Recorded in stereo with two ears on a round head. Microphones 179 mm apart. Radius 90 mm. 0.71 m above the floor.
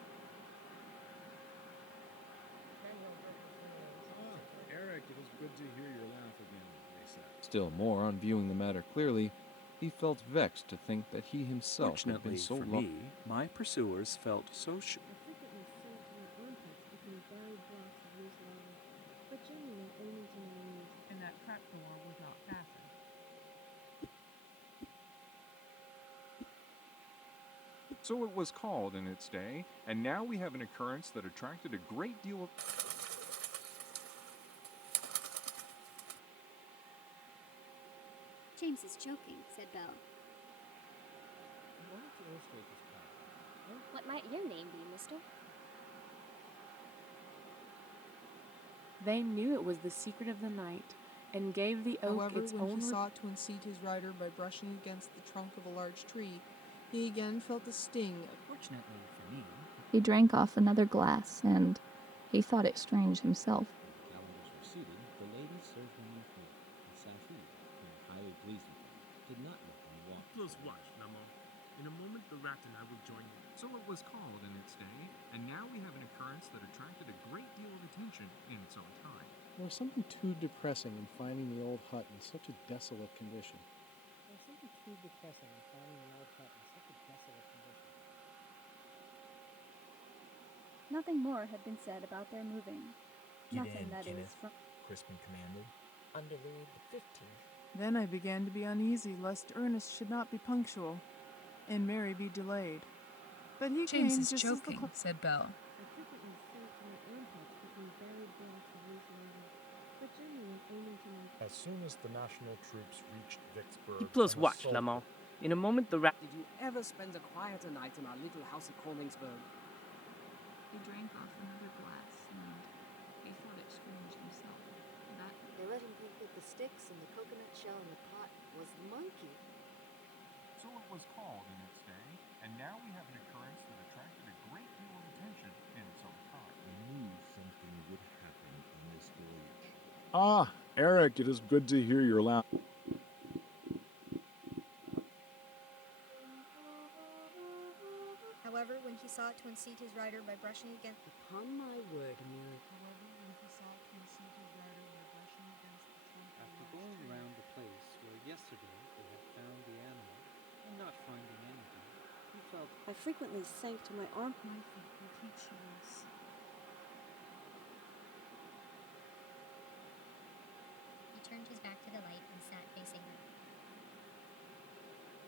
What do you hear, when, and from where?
2.8 s a woman speaking: 70° right (ahead or behind)
4.1 s a man speaking: 50° left (ahead or behind)
7.4 s a man speaking: 30° left (ahead or behind)
11.8 s a man speaking: 55° left (ahead or behind)
15.1 s a woman speaking: 25° right (ahead or behind)
21.1 s a woman speaking: 50° left (ahead or behind)
22.5 s a whoosh: 40° left (ahead or behind)
28.0 s a man speaking: 5° left (ahead or behind)
32.6 s a bird: 80° right
38.6 s a woman speaking: 40° left (ahead or behind)
41.8 s a man speaking: 25° right (ahead or behind)
43.9 s a woman speaking: 30° right (ahead or behind)
49.0 s a woman speaking: 15° right (ahead or behind)
52.1 s a woman speaking: 25° left (ahead or behind)
58.5 s a man speaking: 50° right (ahead or behind)
59.9 s a woman speaking: 20° right (ahead or behind)
63.8 s a man speaking: 55° right (ahead or behind)
70.2 s a man speaking: 80° left
73.6 s a man speaking: 65° left (ahead or behind)
79.6 s a man speaking: 30° left (ahead or behind)
84.3 s a man speaking: 10° left (ahead or behind)
90.9 s a woman speaking: 15° right (ahead or behind)
93.5 s a man speaking: 40° left (ahead or behind)
96.1 s a woman speaking: 40° left (ahead or behind)
97.7 s a woman speaking: 15° left (ahead or behind)
103.9 s a woman speaking: 60° left (ahead or behind)
105.8 s a woman speaking: 45° right (ahead or behind)
111.4 s a man speaking: 55° right (ahead or behind)
114.0 s a man speaking: 5° left (ahead or behind)
116.2 s a man speaking: 15° left (ahead or behind)
120.7 s a woman speaking: 60° left (ahead or behind)
125.6 s a woman speaking: 55° right (ahead or behind)
130.6 s a man speaking: 10° right (ahead or behind)
136.6 s a man speaking: 60° right (ahead or behind)
140.1 s a man speaking: 20° left (ahead or behind)
142.5 s tapping: 70° right (ahead or behind)
146.1 s a flute: 25° right (ahead or behind)
148.4 s a woman speaking: 45° right (ahead or behind)
151.1 s a woman speaking: 55° left (ahead or behind)
152.7 s a woman speaking: 45° right (ahead or behind)
156.4 s a man speaking: 50° right (ahead or behind)
162.9 s a woman speaking: 25° right (ahead or behind)
164.4 s a woman speaking: 35° left (ahead or behind)
171.1 s a woman speaking: 50° left (ahead or behind)